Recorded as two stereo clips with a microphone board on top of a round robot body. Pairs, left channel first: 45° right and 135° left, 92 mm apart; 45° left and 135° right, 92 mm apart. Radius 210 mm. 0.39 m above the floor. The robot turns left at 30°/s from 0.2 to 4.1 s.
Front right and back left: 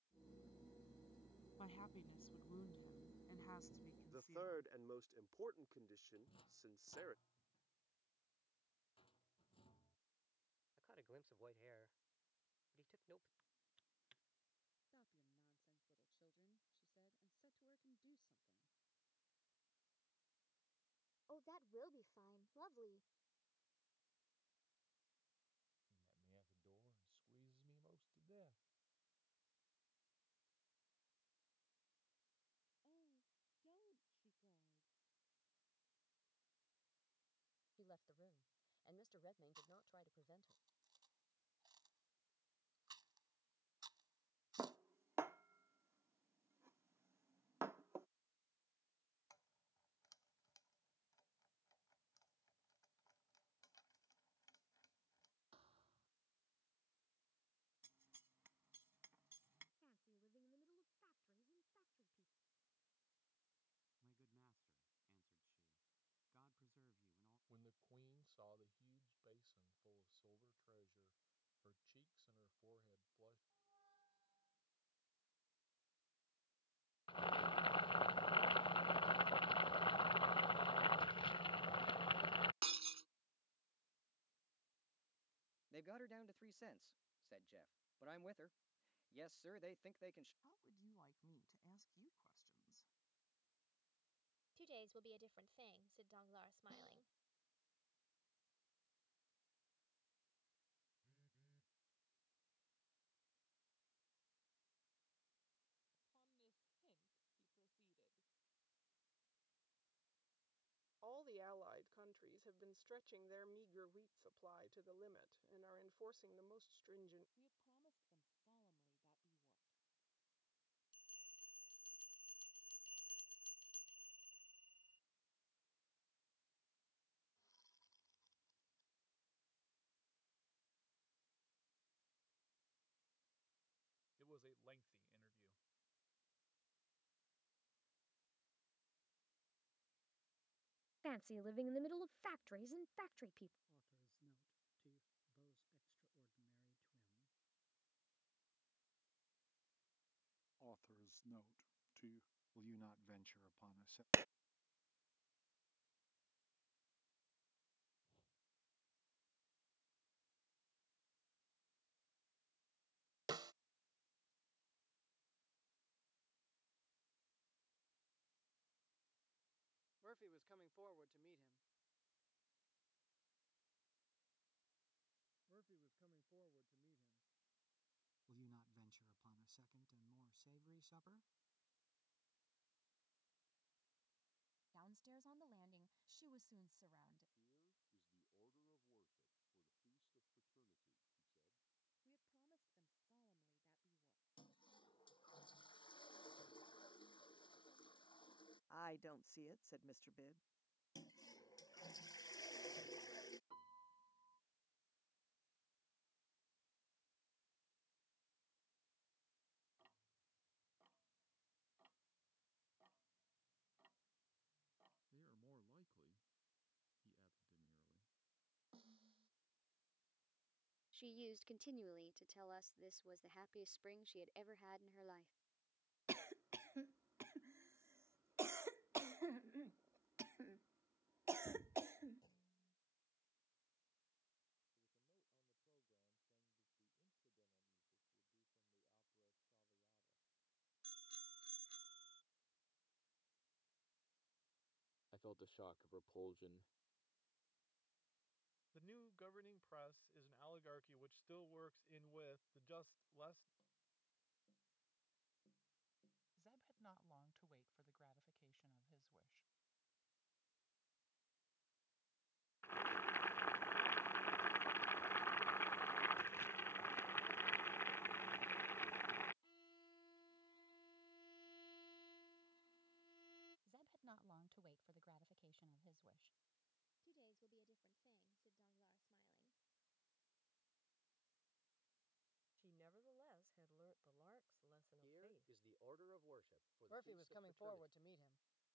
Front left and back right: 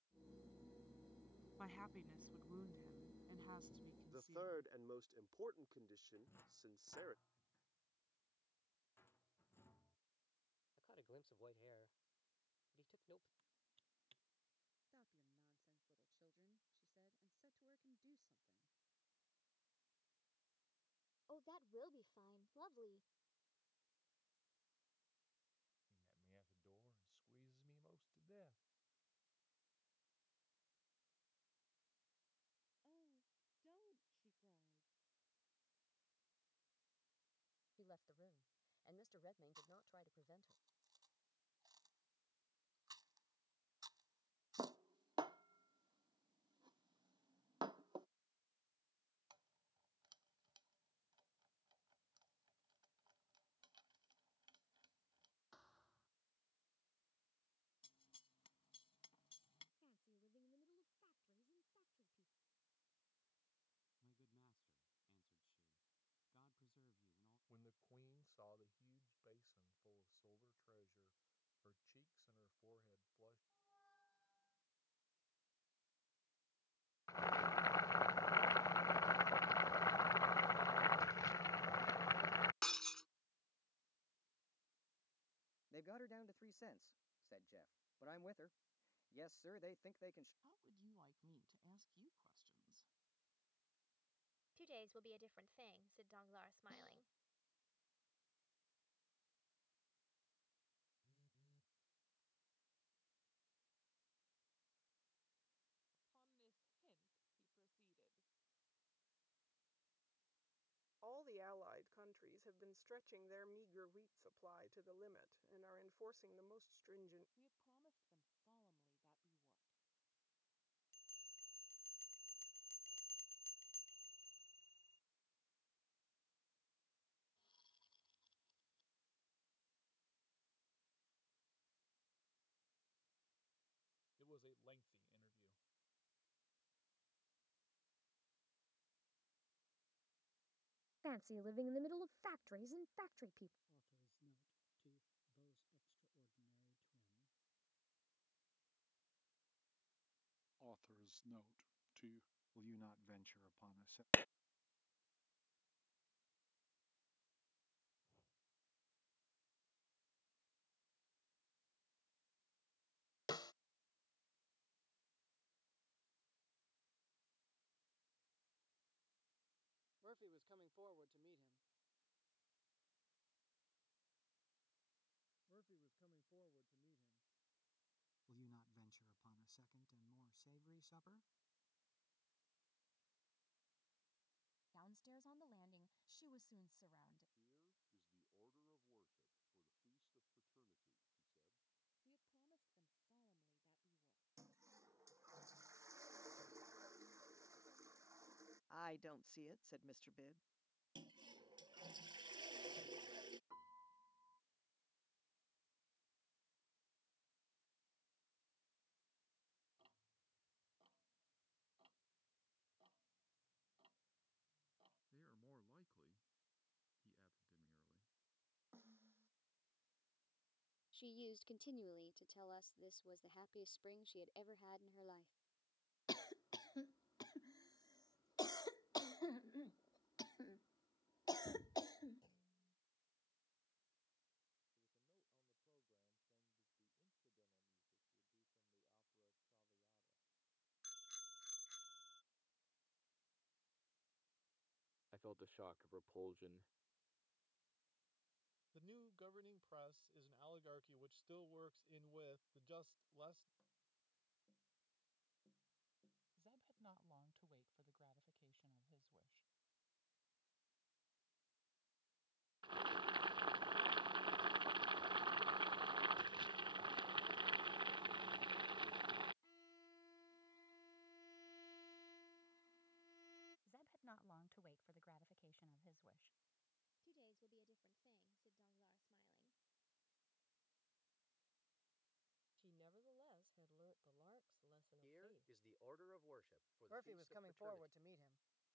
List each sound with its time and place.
1.6 s a woman speaking: 40° right; by 4.7 s 115° right
4.1 s a man speaking: 175° right
6.2 s a cupboard door: 20° right
10.8 s a man speaking: 60° left
13.4 s typing on a keyboard: 145° right
14.9 s a woman speaking: 85° right
21.3 s a woman speaking: 10° left
25.9 s a man speaking: 135° left
32.8 s a woman speaking: 40° right
37.8 s a woman speaking: 5° right
39.5 s chewing: straight behind
44.6 s dishes clattering: 165° right
49.3 s keys jangling: 95° right
55.5 s a thud: 140° left
57.8 s scissors: 70° left
59.8 s a woman speaking: 30° left
64.0 s a man speaking: 70° left
67.5 s a man speaking: 105° left
73.5 s a squeak: 125° left
77.1 s boiling: 10° right
82.6 s breaking glass: 130° left
85.7 s a man speaking: 45° left
90.4 s a woman speaking: 95° right
94.6 s a woman speaking: 150° left
96.7 s a snare drum: 90° left
101.0 s a phone buzzing: 60° left
105.9 s a woman speaking: 30° right
111.0 s a woman speaking: 170° left
117.4 s a woman speaking: 30° right
120.9 s a bell: 20° right
127.4 s a whoosh: 10° left
134.2 s a man speaking: 55° left
141.0 s a woman speaking: 125° right
143.7 s a man speaking: 35° left
150.6 s a man speaking: 60° right
152.6 s a man speaking: 5° left
154.1 s a clap: 100° left
158.1 s a whoosh: 20° right
163.3 s a snare drum: 90° left
170.0 s a man speaking: 145° right
175.5 s a man speaking: 85° left
178.3 s a man speaking: 95° left
184.7 s a woman speaking: 90° left
187.4 s a man speaking: 50° right
192.1 s a woman speaking: 20° left
194.4 s a toilet flushing: 75° right
198.7 s a woman speaking: 25° right
200.9 s a toilet flushing: 95° right
203.5 s a piano: 165° left
209.8 s ticking: 155° right
215.1 s a man speaking: 130° left
218.7 s a snare drum: 160° left
220.9 s a woman speaking: 60° left
226.1 s a cough: 80° left
232.2 s a clunk: straight ahead
234.8 s a man speaking: 25° right
240.8 s a bicycle bell: 140° left
245.1 s a man speaking: 65° right
248.7 s a man speaking: 115° right
253.6 s tapping: 35° right
256.4 s a woman speaking: 135° right
262.6 s boiling: 105° right
269.4 s a violin: 5° right
273.7 s a woman speaking: 115° left
277.0 s a woman speaking: straight ahead
282.6 s a woman speaking: 155° right
285.0 s a man speaking: 135° left
286.9 s a man speaking: 80° right